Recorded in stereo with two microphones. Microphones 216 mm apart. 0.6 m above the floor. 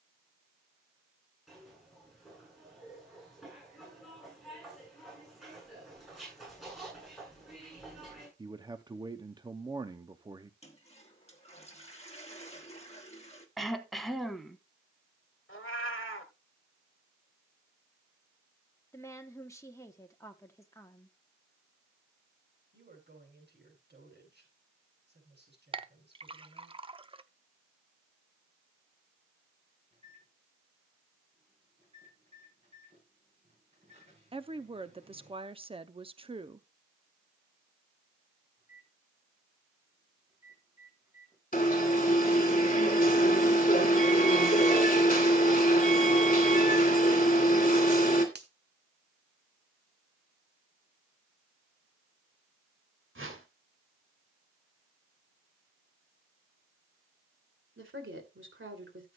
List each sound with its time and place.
1.5 s a zipper: centre (ahead or behind), 8.5 m
8.4 s a man speaking: 20° right (ahead or behind), 0.6 m
10.6 s a toilet flushing: 30° left (ahead or behind), 1.4 m
13.6 s throat clearing: centre (ahead or behind), 0.9 m
15.5 s a cat meowing: 70° left (ahead or behind), 1.3 m
18.9 s a woman speaking: 15° left (ahead or behind), 0.9 m
22.7 s a woman speaking: 55° right (ahead or behind), 5.5 m
25.7 s a clink: 25° right (ahead or behind), 0.5 m
29.9 s a microwave: 30° right (ahead or behind), 8.5 m
34.3 s a woman speaking: 25° right (ahead or behind), 0.6 m
38.6 s a microwave: 15° right (ahead or behind), 7 m
41.5 s an alarm: 40° left (ahead or behind), 2 m
48.4 s a finger snap: 55° right (ahead or behind), 1.2 m
53.1 s a whoosh: 70° right (ahead or behind), 3.5 m
57.8 s a woman speaking: 65° right (ahead or behind), 2.5 m